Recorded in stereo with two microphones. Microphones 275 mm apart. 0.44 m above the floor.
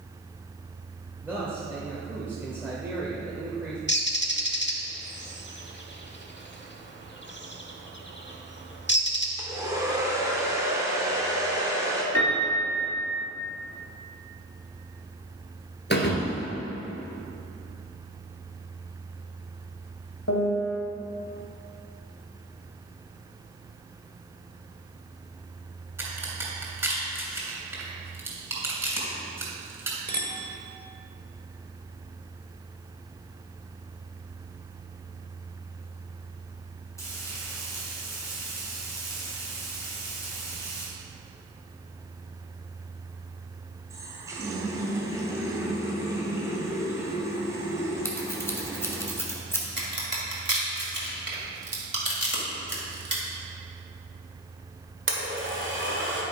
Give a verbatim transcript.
Thus, they have roots in Siberia that increase.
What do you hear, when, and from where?
1.2 s a man speaking: 10° right (ahead or behind), 1.3 m
3.9 s a bird: 40° left (ahead or behind), 0.9 m
9.4 s a hair dryer: 10° right (ahead or behind), 1.4 m
12.1 s a piano: 60° left (ahead or behind), 3 m
15.9 s a thud: 40° left (ahead or behind), 1.8 m
20.3 s a piano: 70° left (ahead or behind), 1.4 m
26.0 s a crack: 10° right (ahead or behind), 2.5 m
30.1 s a clink: 35° left (ahead or behind), 1.2 m
37.0 s frying: 10° left (ahead or behind), 3 m
43.9 s a running tap: 10° right (ahead or behind), 1.7 m
48.0 s scissors: 10° left (ahead or behind), 1.3 m
49.8 s a crack: 40° right (ahead or behind), 2 m
55.1 s a blender: 45° right (ahead or behind), 1.5 m